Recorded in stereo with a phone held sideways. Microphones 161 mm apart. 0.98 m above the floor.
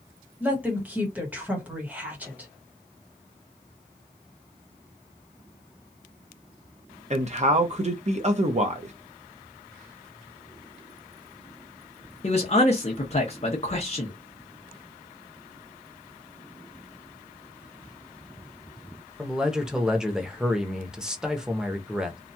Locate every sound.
0.4 s a woman speaking: 10° right (ahead or behind), 1.5 m
7.1 s a man speaking: 45° right (ahead or behind), 0.6 m
12.2 s a man speaking: 45° left (ahead or behind), 0.8 m
19.2 s a man speaking: 5° right (ahead or behind), 0.7 m